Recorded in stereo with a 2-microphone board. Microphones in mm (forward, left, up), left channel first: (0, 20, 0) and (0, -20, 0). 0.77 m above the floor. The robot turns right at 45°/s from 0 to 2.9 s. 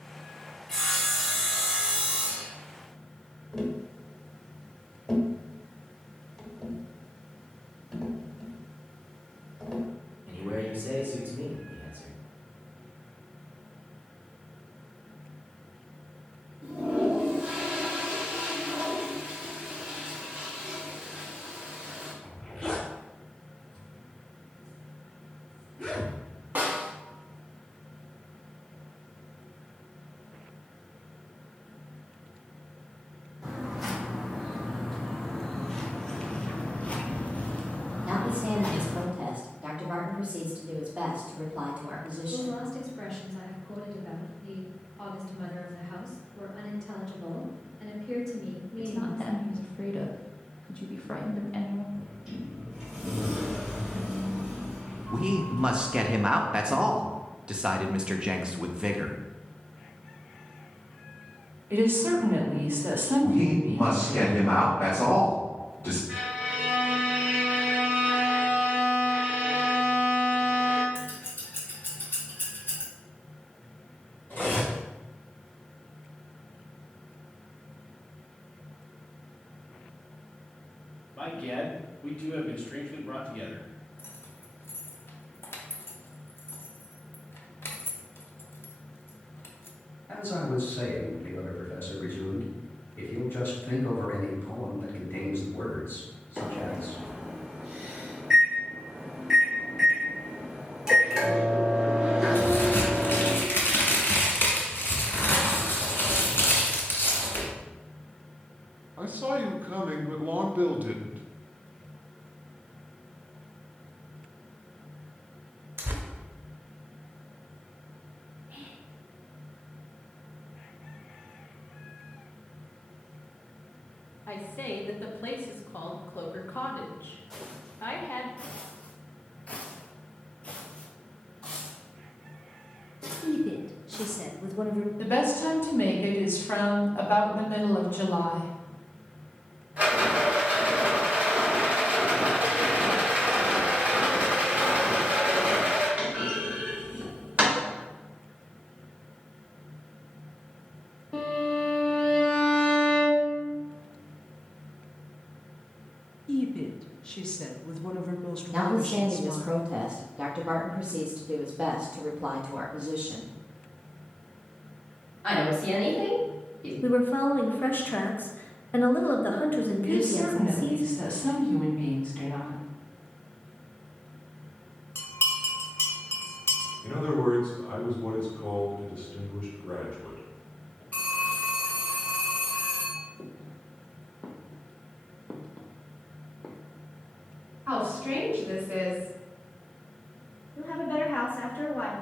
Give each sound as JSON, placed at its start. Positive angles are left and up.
{"t": 0.7, "sound": "sawing", "azimuth_deg": 165, "distance_m": 1.3}
{"t": 3.5, "sound": "tapping", "side_deg": 15, "distance_m": 1.3}
{"t": 10.3, "sound": "a man speaking", "side_deg": -40, "distance_m": 1.4}
{"t": 16.6, "sound": "a toilet flushing", "side_deg": -20, "distance_m": 1.3}
{"t": 22.2, "sound": "a zipper", "side_deg": 20, "distance_m": 1.0}
{"t": 26.6, "sound": "a snare drum", "side_deg": -45, "distance_m": 1.4}
{"t": 33.4, "sound": "footsteps", "side_deg": -5, "distance_m": 1.9}
{"t": 38.0, "sound": "a woman speaking", "side_deg": -30, "distance_m": 1.3}
{"t": 42.3, "sound": "a woman speaking", "side_deg": 10, "distance_m": 2.0}
{"t": 48.8, "sound": "a woman speaking", "side_deg": 25, "distance_m": 0.6}
{"t": 51.9, "sound": "a sliding door", "side_deg": -10, "distance_m": 1.8}
{"t": 55.1, "sound": "a man speaking", "side_deg": -25, "distance_m": 0.5}
{"t": 61.7, "sound": "a woman speaking", "side_deg": -60, "distance_m": 0.9}
{"t": 63.2, "sound": "a man speaking", "side_deg": 60, "distance_m": 1.8}
{"t": 66.1, "sound": "a violin", "side_deg": -15, "distance_m": 1.1}
{"t": 71.0, "sound": "scissors", "side_deg": 60, "distance_m": 1.8}
{"t": 74.3, "sound": "cutlery clinking", "side_deg": 55, "distance_m": 1.9}
{"t": 81.2, "sound": "a man speaking", "side_deg": 30, "distance_m": 1.3}
{"t": 84.0, "sound": "keys jangling", "side_deg": 75, "distance_m": 0.7}
{"t": 90.1, "sound": "a man speaking", "side_deg": 60, "distance_m": 2.0}
{"t": 96.4, "sound": "a microwave", "side_deg": -15, "distance_m": 1.5}
{"t": 102.3, "sound": "a crack", "side_deg": 65, "distance_m": 1.3}
{"t": 109.0, "sound": "a man speaking", "side_deg": -40, "distance_m": 0.6}
{"t": 115.8, "sound": "tearing paper", "side_deg": -70, "distance_m": 0.9}
{"t": 118.5, "sound": "whispering", "side_deg": -40, "distance_m": 1.4}
{"t": 124.3, "sound": "a woman speaking", "side_deg": 60, "distance_m": 0.8}
{"t": 127.3, "sound": "footsteps", "side_deg": 15, "distance_m": 1.3}
{"t": 133.2, "sound": "a woman speaking", "side_deg": 5, "distance_m": 0.6}
{"t": 135.0, "sound": "a woman speaking", "side_deg": 60, "distance_m": 0.9}
{"t": 139.8, "sound": "a rattle", "side_deg": -30, "distance_m": 1.7}
{"t": 146.0, "sound": "a clunk", "side_deg": -35, "distance_m": 1.7}
{"t": 151.1, "sound": "a violin", "side_deg": 20, "distance_m": 0.9}
{"t": 156.3, "sound": "a woman speaking", "side_deg": 20, "distance_m": 0.5}
{"t": 158.5, "sound": "a woman speaking", "side_deg": -25, "distance_m": 0.6}
{"t": 165.2, "sound": "a woman speaking", "side_deg": 25, "distance_m": 2.5}
{"t": 166.8, "sound": "a woman speaking", "side_deg": 50, "distance_m": 0.6}
{"t": 169.8, "sound": "a woman speaking", "side_deg": 30, "distance_m": 1.8}
{"t": 174.9, "sound": "a bell", "side_deg": 80, "distance_m": 0.5}
{"t": 176.8, "sound": "a man speaking", "side_deg": 30, "distance_m": 1.9}
{"t": 180.9, "sound": "a phone ringing", "side_deg": 35, "distance_m": 2.0}
{"t": 183.2, "sound": "footsteps", "side_deg": 40, "distance_m": 1.5}
{"t": 187.7, "sound": "a woman speaking", "side_deg": -50, "distance_m": 1.7}
{"t": 190.6, "sound": "a woman speaking", "side_deg": 50, "distance_m": 1.1}